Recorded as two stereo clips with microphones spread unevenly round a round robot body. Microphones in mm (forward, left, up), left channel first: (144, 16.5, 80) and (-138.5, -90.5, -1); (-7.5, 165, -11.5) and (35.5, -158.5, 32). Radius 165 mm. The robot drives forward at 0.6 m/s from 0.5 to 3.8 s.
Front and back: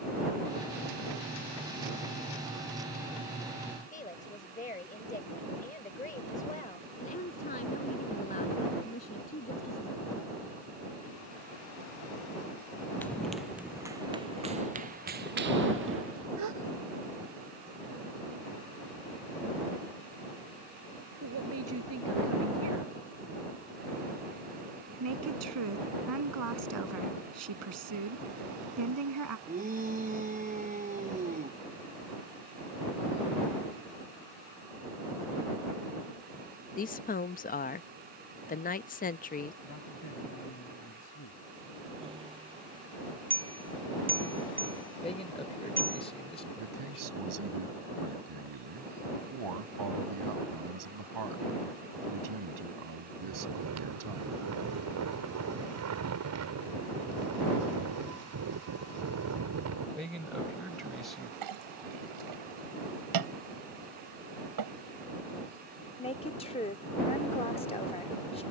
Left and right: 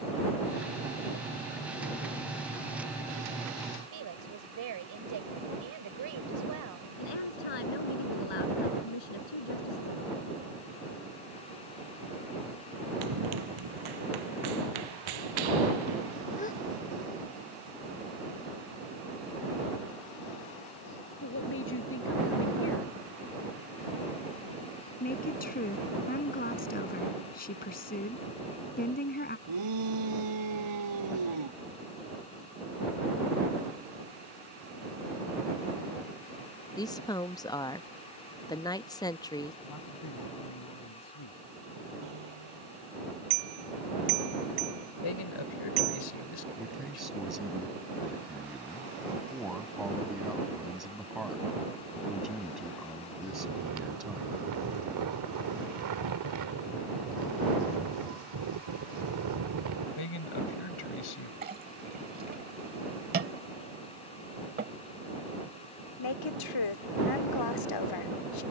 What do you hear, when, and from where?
3.9 s a woman speaking: 50° right
7.0 s a woman speaking: 85° left
13.0 s running footsteps: 60° right; by 16.3 s 110° right
16.4 s a gasp: 165° left
21.2 s a woman speaking: 155° left
25.0 s a woman speaking: 165° left
29.5 s a shout: 95° right
36.8 s a woman speaking: 80° left
39.6 s a man speaking: 70° left
42.0 s a bicycle bell: 85° right
45.0 s a man speaking: 100° left
46.6 s a man speaking: 170° right
53.2 s snoring: 120° right
60.0 s a man speaking: 115° left
61.4 s a clink: 145° right
66.0 s a woman speaking: 95° left